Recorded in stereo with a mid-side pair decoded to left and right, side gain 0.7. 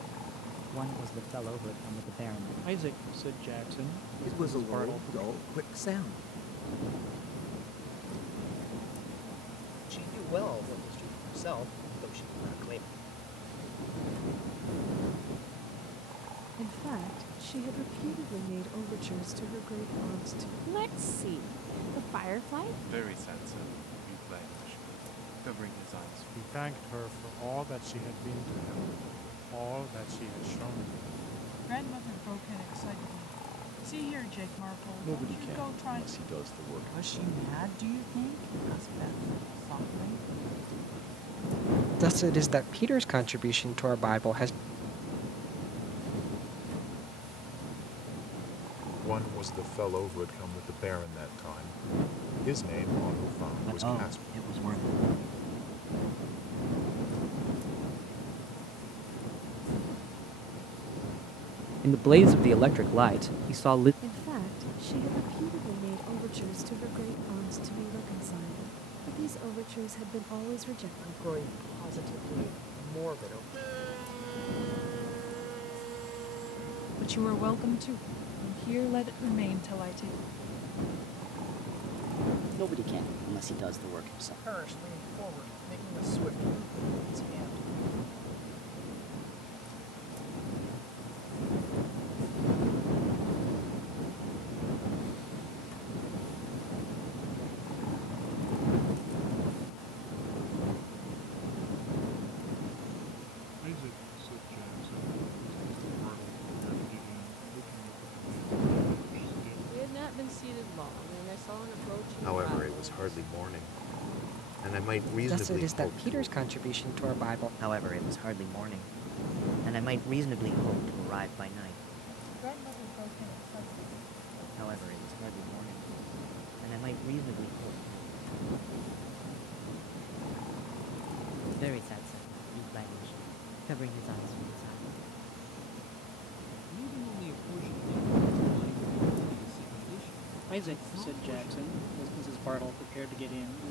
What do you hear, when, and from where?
0.7 s a man speaking: 10° right
2.6 s a man speaking: 60° right
4.2 s a man speaking: 55° left
9.9 s a man speaking: 55° left
16.6 s a woman speaking: 20° right
20.7 s a woman speaking: 70° right
22.8 s a man speaking: 65° right
26.4 s a man speaking: straight ahead
31.7 s a woman speaking: 30° left
35.0 s a man speaking: 30° right
36.9 s a woman speaking: 65° right
42.0 s a man speaking: 30° right
49.0 s a man speaking: 35° left
53.7 s a man speaking: 45° right
61.8 s a man speaking: 35° right
64.0 s a woman speaking: 50° right
71.0 s a woman speaking: 5° right
73.5 s a shout: 50° right
77.0 s a woman speaking: 60° left
82.6 s a man speaking: 55° right
84.5 s a woman speaking: 10° right
103.6 s a man speaking: 60° right
109.7 s a woman speaking: 50° right
112.2 s a man speaking: 45° left
115.3 s a man speaking: 45° right
117.6 s a man speaking: 40° right
122.4 s a woman speaking: 45° left
124.6 s a man speaking: 70° right
131.5 s a man speaking: 70° left
136.7 s a man speaking: 40° left
140.5 s a man speaking: straight ahead